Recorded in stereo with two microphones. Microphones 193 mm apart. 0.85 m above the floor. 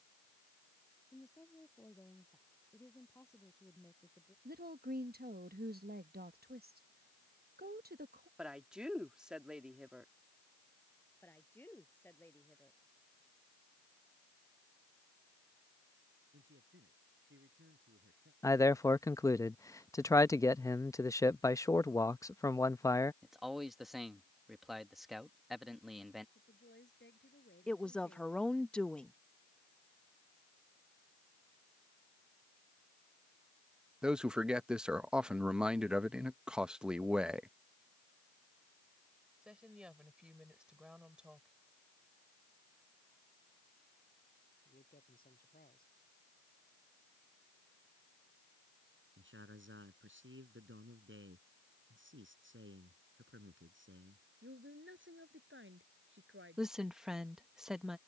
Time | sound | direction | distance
1.1 | a woman speaking | 15° left (ahead or behind) | ?
4.5 | a woman speaking | 55° right (ahead or behind) | ?
8.4 | a woman speaking | 5° right (ahead or behind) | ?
11.2 | a woman speaking | 10° left (ahead or behind) | ?
16.3 | a man speaking | 80° right | ?
18.4 | a man speaking | 15° left (ahead or behind) | ?
23.2 | a man speaking | centre (ahead or behind) | ?
26.4 | a woman speaking | 70° left (ahead or behind) | ?
27.7 | a woman speaking | 5° left (ahead or behind) | ?
34.0 | a man speaking | 5° right (ahead or behind) | ?
39.4 | a woman speaking | 5° right (ahead or behind) | ?
44.6 | a man speaking | 50° left (ahead or behind) | ?
49.2 | a man speaking | 85° right | ?
54.4 | a woman speaking | 80° right | ?
56.6 | a woman speaking | centre (ahead or behind) | ?